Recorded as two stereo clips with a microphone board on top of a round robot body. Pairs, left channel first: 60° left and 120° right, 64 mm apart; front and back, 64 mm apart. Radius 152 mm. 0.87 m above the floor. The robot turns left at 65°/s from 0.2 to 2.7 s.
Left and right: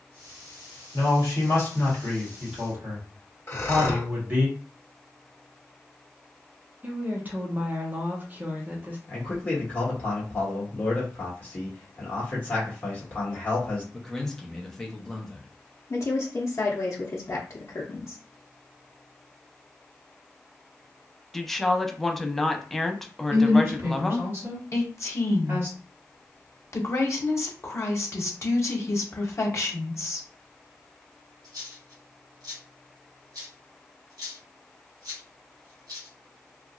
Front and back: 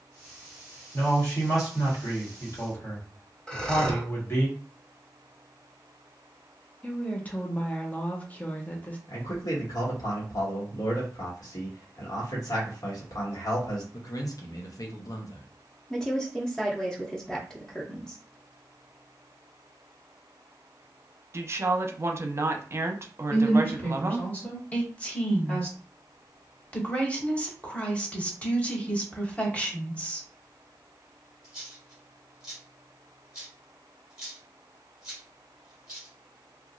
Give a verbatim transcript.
No, she must not grieve, he told her. The parting would be... Here we are told by our law of cure that this... And quickly they called upon Apollo, lord of prophecy, and offered sacrifice upon the help as... But Kerensky made a fatal blunder. Mattia was sitting sideways with his back to the curtains. Did Charlotte want a knight-errant or a devoted lover? Also? eighteen. As the greatness of Christ is due to his perfections.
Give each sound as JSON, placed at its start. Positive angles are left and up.
{"t": 0.9, "sound": "a man speaking", "azimuth_deg": 60, "distance_m": 1.7}
{"t": 3.5, "sound": "breathing", "azimuth_deg": 70, "distance_m": 1.2}
{"t": 6.8, "sound": "a woman speaking", "azimuth_deg": -65, "distance_m": 0.8}
{"t": 9.1, "sound": "a man speaking", "azimuth_deg": 0, "distance_m": 1.4}
{"t": 13.9, "sound": "a man speaking", "azimuth_deg": -25, "distance_m": 0.8}
{"t": 15.9, "sound": "a woman speaking", "azimuth_deg": 80, "distance_m": 0.7}
{"t": 21.3, "sound": "a woman speaking", "azimuth_deg": 145, "distance_m": 0.7}
{"t": 23.3, "sound": "a woman speaking", "azimuth_deg": -60, "distance_m": 2.5}
{"t": 24.7, "sound": "a woman speaking", "azimuth_deg": 60, "distance_m": 1.1}
{"t": 31.4, "sound": "a dropped coin", "azimuth_deg": -100, "distance_m": 1.6}